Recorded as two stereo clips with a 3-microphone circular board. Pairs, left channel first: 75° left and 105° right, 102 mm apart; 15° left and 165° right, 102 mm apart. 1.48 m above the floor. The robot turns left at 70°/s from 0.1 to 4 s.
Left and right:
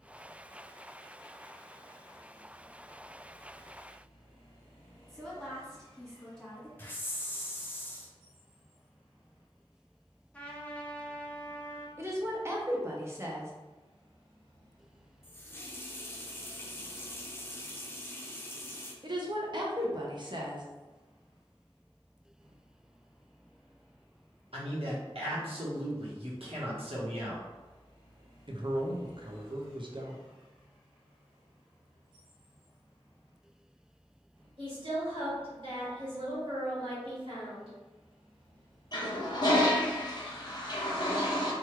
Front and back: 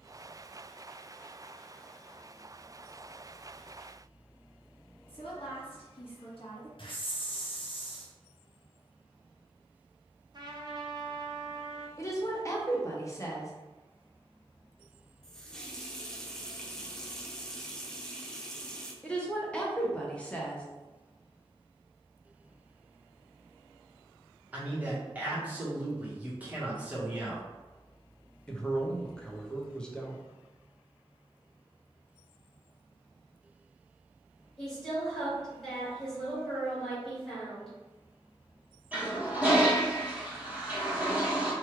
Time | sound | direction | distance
5.1 | a woman speaking | 10° right | 1.3 m
6.8 | a hiss | 10° left | 0.6 m
10.3 | a trumpet | 150° left | 0.6 m
12.0 | a woman speaking | 40° right | 0.7 m
15.2 | a running tap | 90° left | 0.5 m
19.0 | a woman speaking | 65° right | 0.7 m
24.5 | a man speaking | 90° right | 1.1 m
28.5 | a man speaking | 65° right | 0.5 m
34.6 | a woman speaking | 75° right | 1.6 m
38.9 | a toilet flushing | 120° left | 0.8 m